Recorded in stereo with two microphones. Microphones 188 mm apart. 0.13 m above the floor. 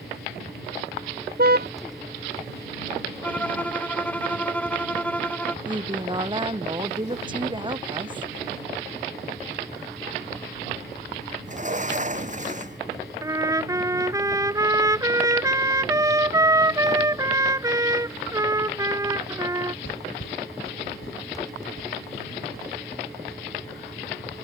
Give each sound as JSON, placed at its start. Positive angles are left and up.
{"t": 1.4, "sound": "a car horn", "side_deg": -50}
{"t": 3.2, "sound": "a violin", "side_deg": 10}
{"t": 5.7, "sound": "a woman speaking", "side_deg": -25}
{"t": 11.5, "sound": "a sliding door", "side_deg": -40}
{"t": 13.2, "sound": "a trumpet", "side_deg": -15}
{"t": 19.8, "sound": "footsteps", "side_deg": 75}